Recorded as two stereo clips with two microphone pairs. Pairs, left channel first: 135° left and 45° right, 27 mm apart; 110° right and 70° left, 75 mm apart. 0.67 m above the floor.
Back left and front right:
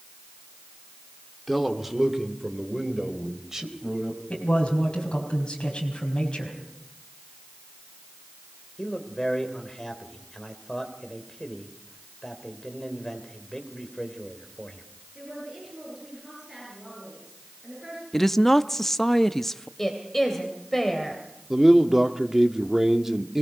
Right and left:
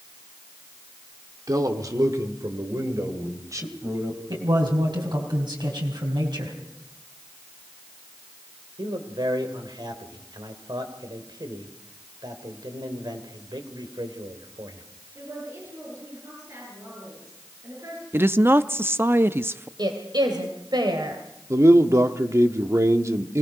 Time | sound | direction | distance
1.5 | a man speaking | 40° left | 1.9 m
4.3 | a man speaking | 80° left | 4 m
8.8 | a man speaking | 60° left | 3 m
15.2 | a woman speaking | 25° left | 9.5 m
18.1 | a woman speaking | 70° left | 0.6 m
19.8 | a woman speaking | 55° left | 2.5 m
21.5 | a man speaking | 30° left | 1.3 m